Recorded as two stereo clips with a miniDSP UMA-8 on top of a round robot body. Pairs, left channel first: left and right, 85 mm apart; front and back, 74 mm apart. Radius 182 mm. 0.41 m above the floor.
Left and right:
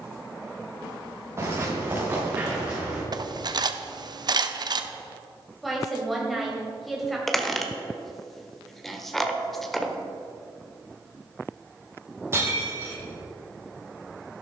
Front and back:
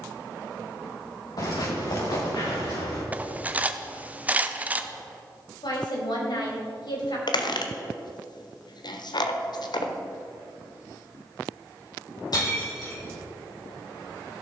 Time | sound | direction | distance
1.4 | footsteps | 30° right | 5 m
3.1 | cutlery clinking | 115° right | 0.9 m
5.6 | a woman speaking | straight ahead | 3.5 m
7.3 | a squeak | straight ahead | 1.3 m
12.3 | breaking glass | 30° right | 5 m